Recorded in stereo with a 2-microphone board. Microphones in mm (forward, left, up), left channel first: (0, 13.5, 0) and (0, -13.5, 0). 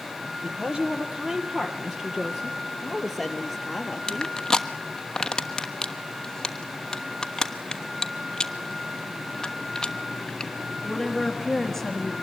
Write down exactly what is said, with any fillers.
Because you have a kind heart, Mister Joseph. All of a sudden he's kind of helping. Whatever appearance have you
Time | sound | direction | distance
0.4 | a woman speaking | 30° right (ahead or behind) | 4 m
4.1 | crushing | 25° left (ahead or behind) | 1.1 m
10.8 | a woman speaking | 10° left (ahead or behind) | 2 m